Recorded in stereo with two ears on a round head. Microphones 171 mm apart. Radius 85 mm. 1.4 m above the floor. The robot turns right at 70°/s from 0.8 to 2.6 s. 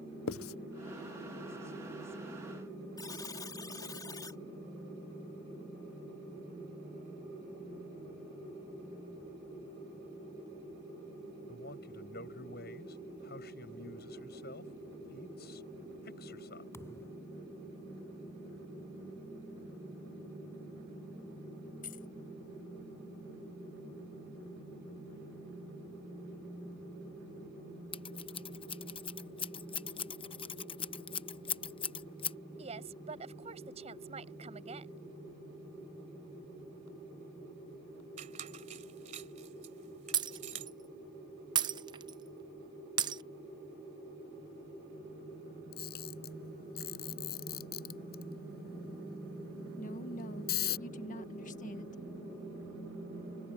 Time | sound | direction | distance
0.3 | writing | 80° left | ?
3.0 | a buzzer | 20° left (ahead or behind) | ?
11.5 | a man speaking | 55° left (ahead or behind) | ?
16.7 | a thud | 15° left (ahead or behind) | ?
21.8 | keys jangling | 45° left (ahead or behind) | ?
27.9 | scissors | 30° left (ahead or behind) | ?
32.6 | a woman speaking | 35° right (ahead or behind) | ?
38.2 | a squeak | 40° right (ahead or behind) | ?
40.1 | breaking glass | 25° right (ahead or behind) | ?
45.7 | a camera shutter | 55° left (ahead or behind) | ?
49.8 | a woman speaking | 45° left (ahead or behind) | ?